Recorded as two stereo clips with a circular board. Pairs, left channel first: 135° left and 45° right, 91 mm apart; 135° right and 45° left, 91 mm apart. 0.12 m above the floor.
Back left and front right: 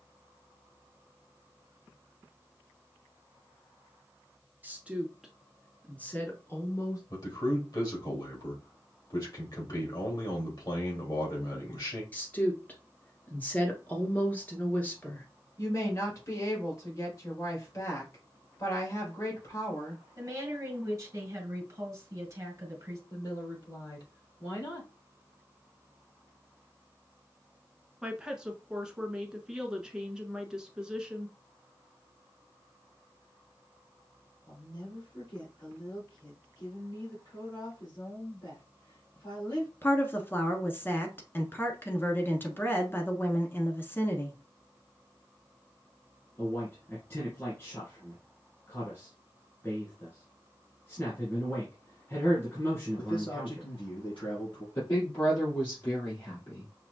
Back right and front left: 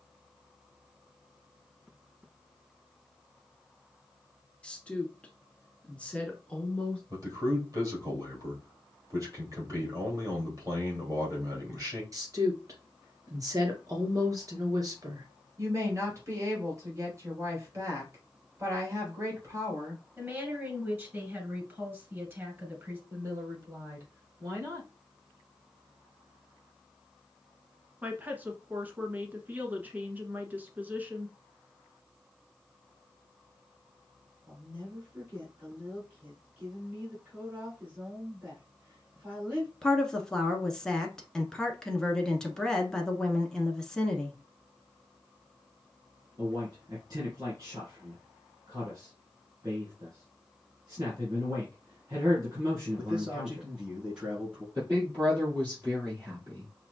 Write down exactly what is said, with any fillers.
He stooped and said almost... With the crude physical labor, which can compete only on the plane of automatic machines... stooped and said almost in a whisper, "You may not be able to get your wife back, but I have great power." The manner in which they had repulsed the attack of the priest, the miller replied, "Why not?" My pets, of course, were made to feel the change in my disposition. I'll never forget the little kid giving me the coat off his own back. If I lived... Part of the flour was sacked and part converted into bread by the women in the vicinity. A white, actinic light shot from it, caught us, bathed us. Snap had been awake, had heard the commotion of our encounter. With this object in view, they traveled toward... The big brother was very happy.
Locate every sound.
4.6 s a woman speaking: 80° right, 1.2 m; by 7.0 s 155° left, 1.4 m
7.1 s a man speaking: 95° left, 3 m
12.1 s a woman speaking: 70° left, 1.8 m
15.6 s a woman speaking: 90° left, 2.5 m
20.2 s a woman speaking: 10° right, 2 m
23.1 s a woman speaking: 100° left, 3 m
28.0 s a woman speaking: 20° left, 1.0 m
34.5 s a woman speaking: 110° left, 3 m
39.8 s a woman speaking: 150° left, 1.1 m
46.4 s a man speaking: 80° left, 3 m
53.0 s a man speaking: 125° left, 3.5 m
54.8 s a woman speaking: 105° left, 3 m